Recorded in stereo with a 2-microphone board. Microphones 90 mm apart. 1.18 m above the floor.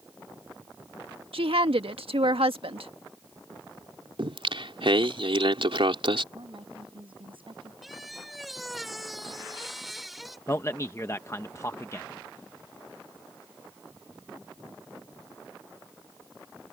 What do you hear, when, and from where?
1.3 s a woman speaking: 85° right
4.2 s singing: 70° right (ahead or behind)
6.3 s a woman speaking: 70° right (ahead or behind)
7.8 s a squeak: centre (ahead or behind)
10.5 s a man speaking: 35° left (ahead or behind)